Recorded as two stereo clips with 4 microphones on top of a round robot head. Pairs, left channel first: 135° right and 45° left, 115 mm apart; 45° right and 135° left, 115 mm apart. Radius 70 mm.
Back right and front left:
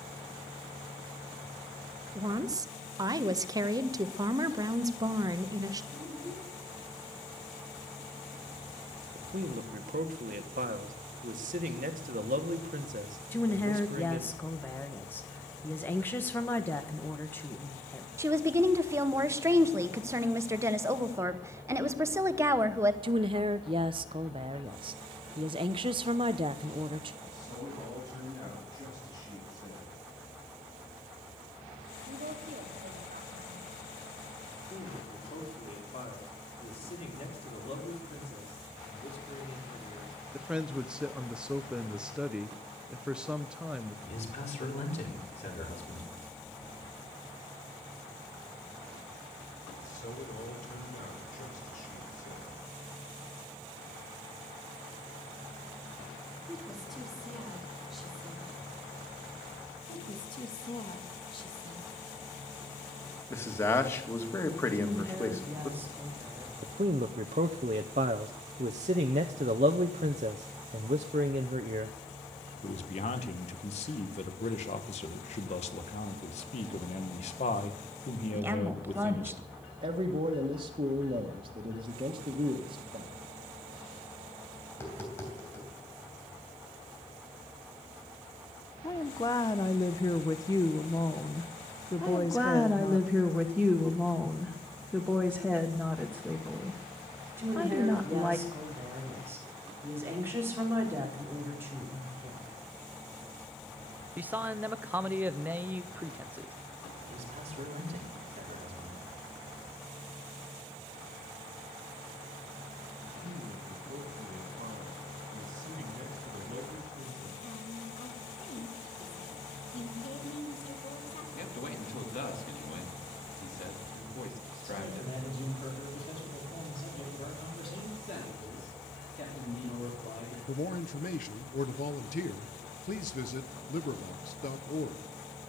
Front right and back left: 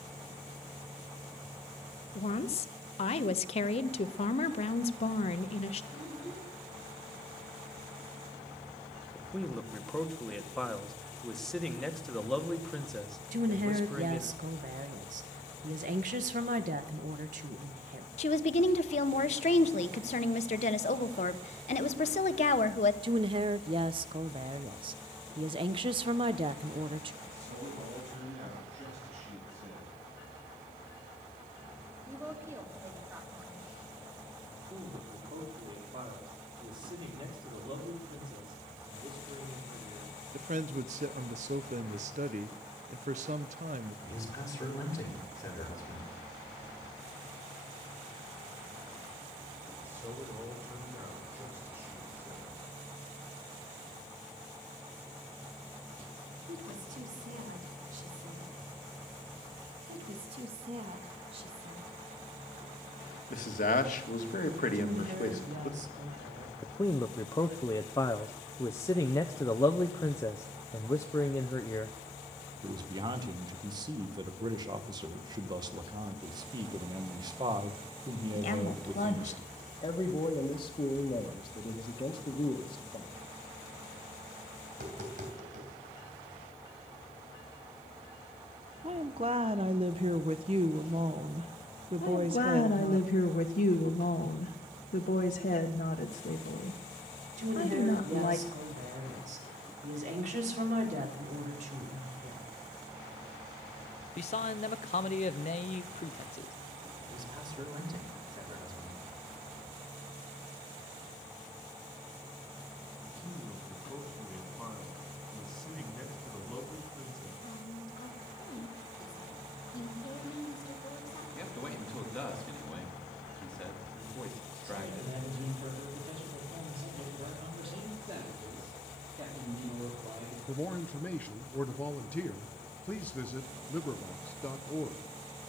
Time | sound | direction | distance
2.1 | a woman speaking | 15° right | 0.9 m
5.9 | a child speaking | 140° right | 8.5 m
9.2 | a man speaking | 40° left | 1.6 m
13.3 | a woman speaking | 150° left | 1.6 m
18.2 | a woman speaking | 20° right | 1.0 m
23.0 | a woman speaking | 95° left | 0.8 m
27.2 | a man speaking | 165° left | 9 m
32.1 | a woman speaking | 65° left | 3 m
34.5 | a man speaking | 175° right | 4.5 m
40.3 | a man speaking | 125° left | 0.7 m
44.0 | a man speaking | 110° right | 5 m
49.8 | a man speaking | 155° right | 5 m
56.5 | a woman speaking | 135° left | 3.5 m
59.9 | a woman speaking | 175° left | 2 m
63.3 | a man speaking | 65° right | 1.8 m
64.7 | a woman speaking | 120° left | 2 m
66.6 | a man speaking | 20° left | 0.7 m
72.6 | a man speaking | 170° right | 1.6 m
78.3 | a woman speaking | 25° right | 1.7 m
79.8 | a man speaking | 10° left | 1.3 m
84.7 | tapping | 155° left | 3 m
88.8 | a woman speaking | 170° left | 0.8 m
92.0 | a woman speaking | 50° right | 1.3 m
97.4 | a woman speaking | 115° left | 4.5 m
104.2 | a man speaking | 25° right | 0.6 m
107.0 | a man speaking | 85° left | 4 m
113.0 | a man speaking | 45° left | 3 m
117.4 | a woman speaking | 105° right | 3 m
121.3 | a man speaking | 125° right | 3 m
124.6 | a man speaking | straight behind | 4.5 m
128.0 | a man speaking | 165° right | 4.5 m
130.5 | a man speaking | 125° right | 0.9 m